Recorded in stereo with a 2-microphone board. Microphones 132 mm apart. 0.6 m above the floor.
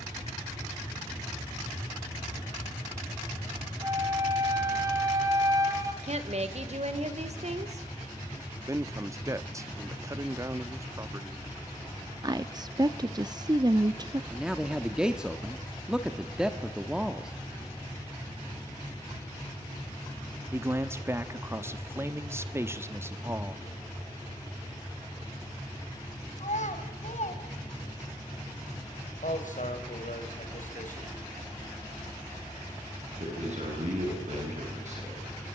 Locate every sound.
3.8 s a flute: 25° right (ahead or behind), 2.5 m
6.0 s a woman speaking: 55° right (ahead or behind), 1.8 m
8.7 s a man speaking: 25° right (ahead or behind), 0.6 m
12.2 s a woman speaking: 30° right (ahead or behind), 0.7 m
14.3 s a man speaking: 5° right (ahead or behind), 1.2 m
20.5 s a man speaking: 20° right (ahead or behind), 1.1 m
26.4 s a child speaking: 60° left (ahead or behind), 3 m
29.2 s a man speaking: 70° left (ahead or behind), 3.5 m
33.2 s a man speaking: 60° right (ahead or behind), 7 m